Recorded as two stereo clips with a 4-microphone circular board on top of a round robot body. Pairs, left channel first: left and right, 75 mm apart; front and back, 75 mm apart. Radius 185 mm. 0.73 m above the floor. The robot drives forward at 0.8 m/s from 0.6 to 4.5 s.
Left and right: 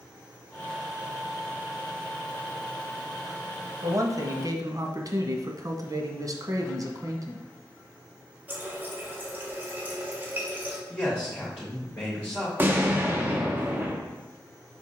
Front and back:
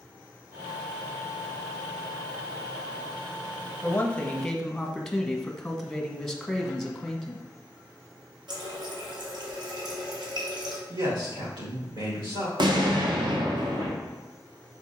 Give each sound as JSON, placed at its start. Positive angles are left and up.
{"t": 3.8, "sound": "a man speaking", "azimuth_deg": -60, "distance_m": 1.6}
{"t": 8.5, "sound": "a running tap", "azimuth_deg": -160, "distance_m": 1.3}
{"t": 10.9, "sound": "a man speaking", "azimuth_deg": 165, "distance_m": 3.0}
{"t": 12.6, "sound": "an explosion", "azimuth_deg": -160, "distance_m": 1.0}